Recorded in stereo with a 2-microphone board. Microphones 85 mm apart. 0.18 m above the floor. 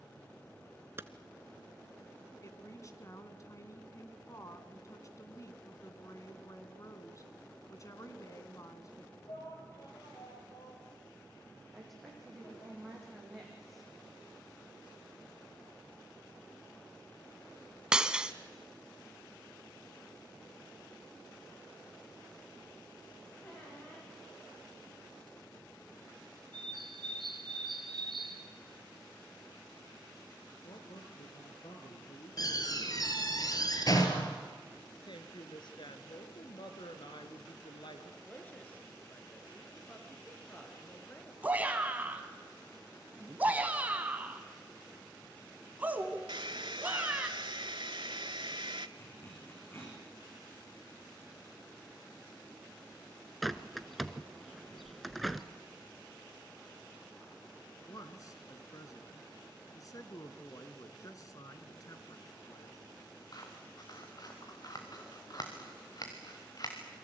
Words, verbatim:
It reached down a tiny pink paw and touched the leaf of the brave red rose, which every day lies before me. I expected it would be my turn next. Thank you, Miss Stanhope. Your mother and I would be delighted to play with you. Like that piece about the peacock and the ram. Hoo-yah! Hoo-yah! Hoo-wah! Once, as president, he said to a boy who had just signed a temperance pledge,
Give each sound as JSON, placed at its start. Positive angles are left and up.
{"t": 1.0, "sound": "hammering", "side_deg": -30, "distance_m": 0.9}
{"t": 2.4, "sound": "a woman speaking", "side_deg": 40, "distance_m": 2.0}
{"t": 9.2, "sound": "a shout", "side_deg": 45, "distance_m": 5.5}
{"t": 11.7, "sound": "a woman speaking", "side_deg": 0, "distance_m": 8.0}
{"t": 17.9, "sound": "breaking glass", "side_deg": -10, "distance_m": 0.9}
{"t": 23.4, "sound": "a squeak", "side_deg": 20, "distance_m": 8.5}
{"t": 26.5, "sound": "a bird", "side_deg": -65, "distance_m": 2.0}
{"t": 30.6, "sound": "a man speaking", "side_deg": 75, "distance_m": 3.5}
{"t": 32.4, "sound": "a door slam", "side_deg": 45, "distance_m": 2.5}
{"t": 35.1, "sound": "a woman speaking", "side_deg": 65, "distance_m": 2.5}
{"t": 38.3, "sound": "a man speaking", "side_deg": 20, "distance_m": 3.5}
{"t": 41.4, "sound": "a shout", "side_deg": -20, "distance_m": 1.4}
{"t": 46.3, "sound": "a hair dryer", "side_deg": -70, "distance_m": 0.6}
{"t": 49.0, "sound": "a zipper", "side_deg": 30, "distance_m": 7.5}
{"t": 53.4, "sound": "a bird", "side_deg": 0, "distance_m": 0.9}
{"t": 57.9, "sound": "a man speaking", "side_deg": 45, "distance_m": 1.9}
{"t": 63.3, "sound": "scissors", "side_deg": 45, "distance_m": 4.0}